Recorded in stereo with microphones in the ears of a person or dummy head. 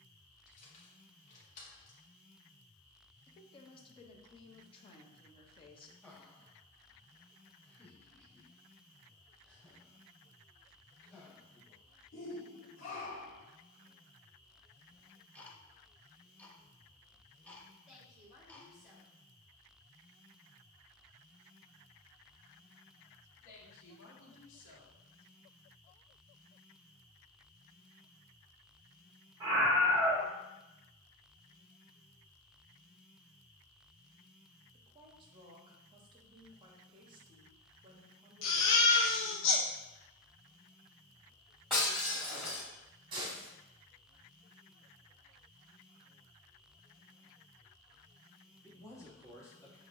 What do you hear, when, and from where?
0.5 s keys jangling: 40° left (ahead or behind), 1.1 m
3.3 s a woman speaking: 30° left (ahead or behind), 0.7 m
6.0 s laughter: 5° left (ahead or behind), 1.1 m
12.1 s a shout: 75° left (ahead or behind), 1.4 m
14.9 s ticking: 10° left (ahead or behind), 0.6 m
17.9 s a woman speaking: 5° right (ahead or behind), 1.4 m
23.4 s a woman speaking: 70° left (ahead or behind), 1.5 m
29.4 s a scream: 20° right (ahead or behind), 0.9 m
34.7 s a woman speaking: 30° right (ahead or behind), 0.9 m
38.4 s a baby crying: 75° left (ahead or behind), 1.3 m
41.7 s breaking glass: centre (ahead or behind), 1.3 m
43.1 s a gunshot: 25° right (ahead or behind), 1.6 m
48.6 s a man speaking: 15° left (ahead or behind), 2 m